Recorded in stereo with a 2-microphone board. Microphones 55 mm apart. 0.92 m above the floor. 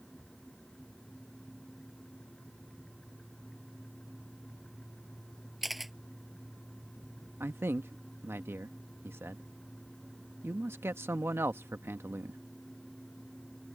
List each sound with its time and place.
5.6 s a camera shutter: 5° right (ahead or behind)
7.4 s a man speaking: 50° right (ahead or behind)